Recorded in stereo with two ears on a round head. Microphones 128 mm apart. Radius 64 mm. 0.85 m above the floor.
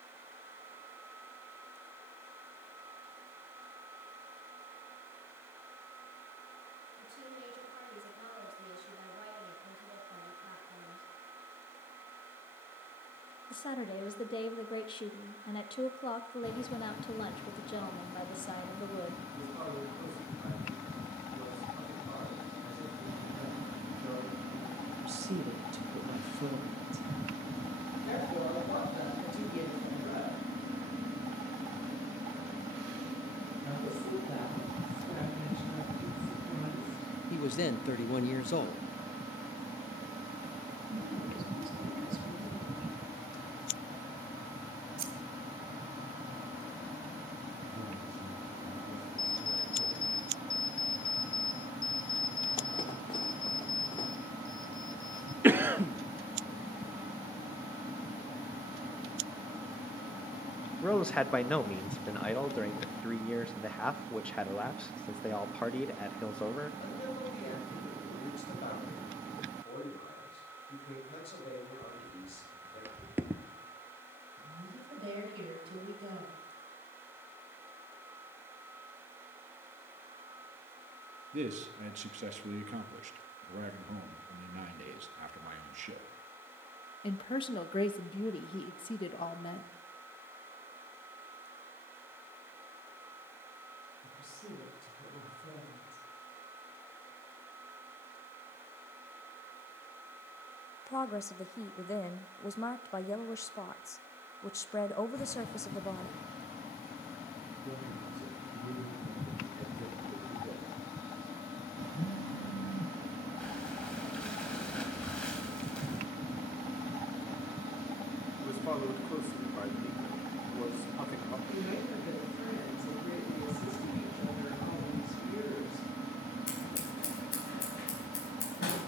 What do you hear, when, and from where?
7.0 s a woman speaking: 40° right (ahead or behind), 6.5 m
13.5 s a woman speaking: 35° left (ahead or behind), 1.3 m
19.3 s a man speaking: 15° right (ahead or behind), 8 m
24.9 s a woman speaking: 45° right (ahead or behind), 1.0 m
28.0 s a woman speaking: 65° left (ahead or behind), 6.5 m
33.6 s a woman speaking: 15° left (ahead or behind), 5.5 m
37.3 s a man speaking: 55° left (ahead or behind), 0.5 m
40.9 s a woman speaking: 65° right (ahead or behind), 5 m
45.0 s scissors: 75° right (ahead or behind), 2.5 m
47.6 s a man speaking: 20° right (ahead or behind), 8 m
49.2 s an alarm clock: 35° left (ahead or behind), 1.4 m
55.4 s a cough: 15° right (ahead or behind), 0.7 m
60.8 s a man speaking: 10° left (ahead or behind), 0.6 m
66.8 s a man speaking: 40° left (ahead or behind), 5 m
71.8 s footsteps: 15° right (ahead or behind), 0.8 m
74.4 s a woman speaking: 35° right (ahead or behind), 7 m
81.3 s a man speaking: 55° right (ahead or behind), 1.5 m
87.0 s a woman speaking: 35° left (ahead or behind), 1.0 m
94.0 s a woman speaking: 40° left (ahead or behind), 6.5 m
100.9 s a woman speaking: 20° left (ahead or behind), 0.6 m
107.6 s a man speaking: 40° left (ahead or behind), 8 m
112.0 s a phone buzzing: 45° left (ahead or behind), 0.9 m
113.4 s breathing: 5° left (ahead or behind), 2 m
118.4 s a man speaking: 15° left (ahead or behind), 2.5 m
121.5 s a woman speaking: 70° left (ahead or behind), 8.5 m
126.5 s scissors: 85° left, 4.5 m